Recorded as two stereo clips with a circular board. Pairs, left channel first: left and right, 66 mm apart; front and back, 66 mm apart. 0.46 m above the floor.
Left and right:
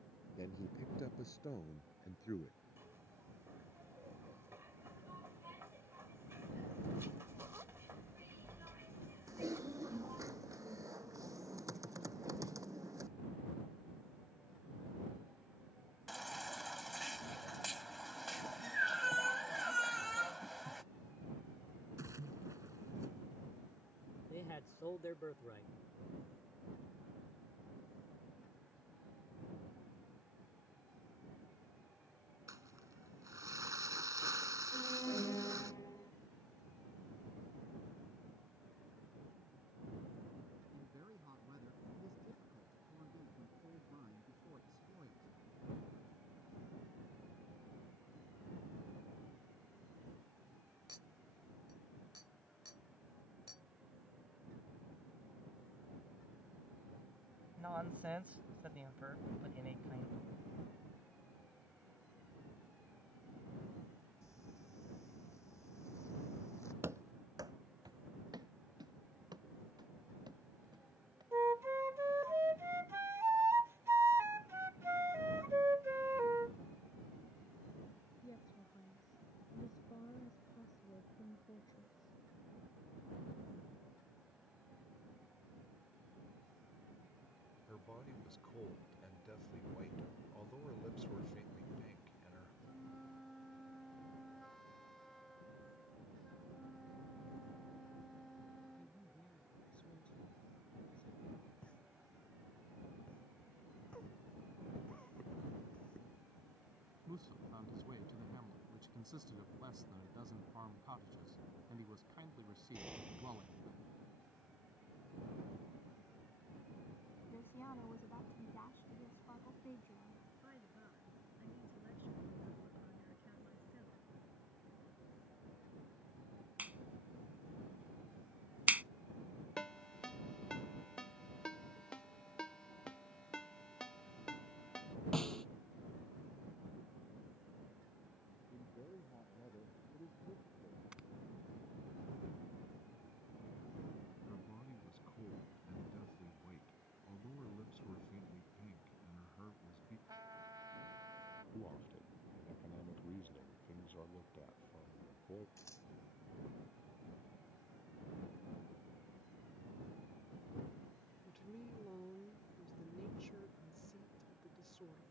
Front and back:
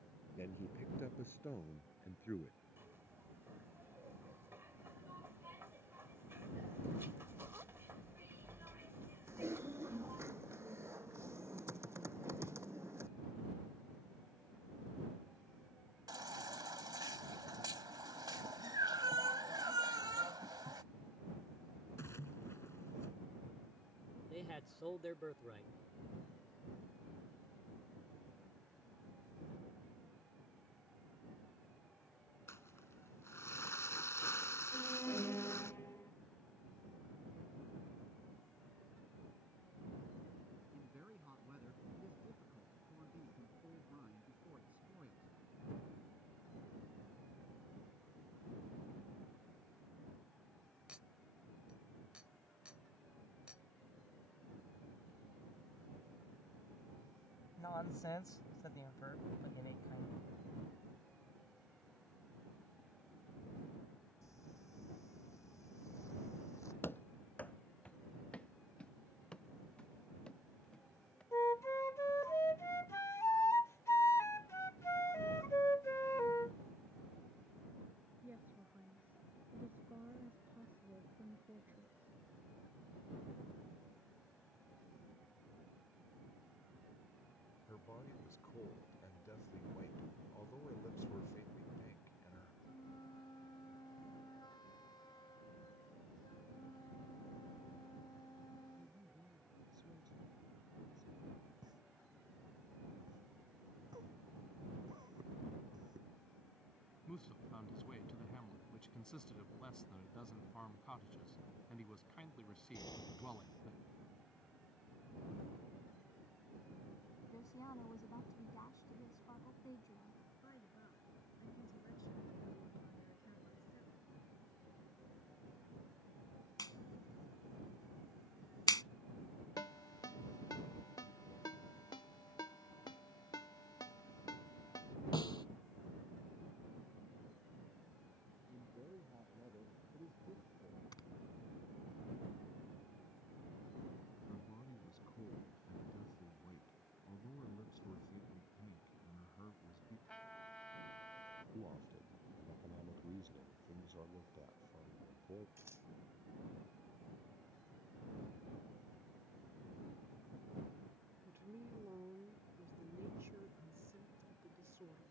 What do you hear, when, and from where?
0.4 s a man speaking: 60° left
2.8 s a zipper: 130° right
9.3 s typing on a keyboard: 125° right
16.1 s a baby crying: straight behind
22.0 s a splash: 50° right
24.3 s a man speaking: 90° left
32.5 s crumpling: 50° right
34.7 s an alarm: 55° left
40.7 s a man speaking: 110° right
50.9 s a clink: 105° right
57.6 s a man speaking: 20° right
64.2 s crumpling: 45° left
66.8 s running footsteps: 45° right; by 71.2 s 75° right
71.3 s a flute: 40° right
78.2 s a woman speaking: 120° left
87.7 s a man speaking: 10° left
92.6 s a flute: 5° left
98.7 s a woman speaking: 165° left
101.6 s a pop: 165° left
107.1 s a man speaking: 80° right
112.7 s an explosion: 15° right
117.3 s a woman speaking: 35° left
120.4 s a woman speaking: 25° right
126.6 s a clap: 20° right
129.6 s a ringtone: 15° left
135.1 s a snare drum: 10° left
138.5 s a man speaking: 145° left
140.9 s snoring: 10° right
144.3 s a man speaking: 15° left
150.1 s a trumpet: 75° right
151.5 s a man speaking: 160° left
155.6 s scissors: 130° left
161.2 s a woman speaking: 175° left